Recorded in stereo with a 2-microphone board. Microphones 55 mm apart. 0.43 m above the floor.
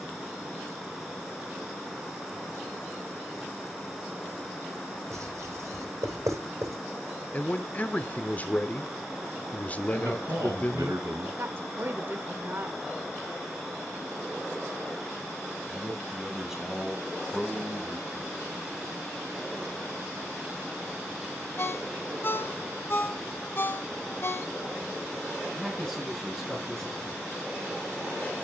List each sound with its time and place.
5.1 s writing: 70° right (ahead or behind), 7 m
7.3 s a man speaking: 30° left (ahead or behind), 1.0 m
9.9 s a man speaking: 70° right (ahead or behind), 6.5 m
11.4 s a woman speaking: 40° right (ahead or behind), 1.2 m
15.7 s a man speaking: 10° right (ahead or behind), 3 m
21.6 s a ringtone: 45° left (ahead or behind), 1.2 m
25.5 s a man speaking: 15° left (ahead or behind), 4.5 m